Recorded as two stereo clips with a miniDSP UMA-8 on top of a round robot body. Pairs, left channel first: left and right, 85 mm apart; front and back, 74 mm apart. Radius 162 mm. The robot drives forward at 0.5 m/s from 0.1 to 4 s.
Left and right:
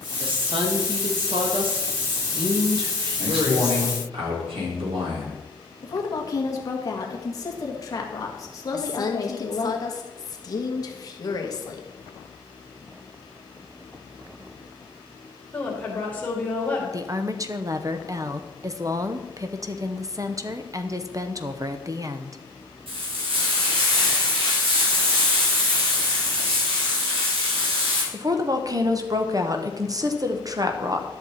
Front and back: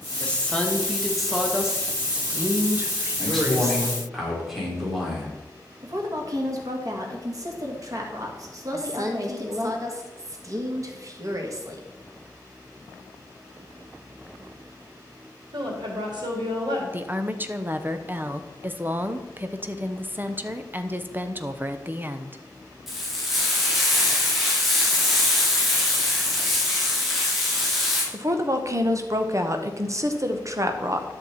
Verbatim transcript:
The sun heated sawdust screamed furiously. Next morning, out came the lion. Before the volcanoes broke out, it consisted of trap rocks, slowly the sun heated sawdust steamed furiously. Philip had brought Sylvia a lever. The armature lever, L, is long, pivoted in the center, and is bent over at the end. Before the volcanoes broke out, it consisted of trap rock,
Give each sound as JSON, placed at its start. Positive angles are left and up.
{"t": 0.2, "sound": "a woman speaking", "azimuth_deg": -70, "distance_m": 1.6}
{"t": 3.2, "sound": "a man speaking", "azimuth_deg": -85, "distance_m": 4.0}
{"t": 5.8, "sound": "a woman speaking", "azimuth_deg": 140, "distance_m": 1.8}
{"t": 8.7, "sound": "a woman speaking", "azimuth_deg": 135, "distance_m": 1.4}
{"t": 15.5, "sound": "a woman speaking", "azimuth_deg": 165, "distance_m": 2.5}
{"t": 16.9, "sound": "a woman speaking", "azimuth_deg": -125, "distance_m": 0.9}
{"t": 22.9, "sound": "frying", "azimuth_deg": -90, "distance_m": 2.5}
{"t": 28.1, "sound": "a woman speaking", "azimuth_deg": -135, "distance_m": 1.1}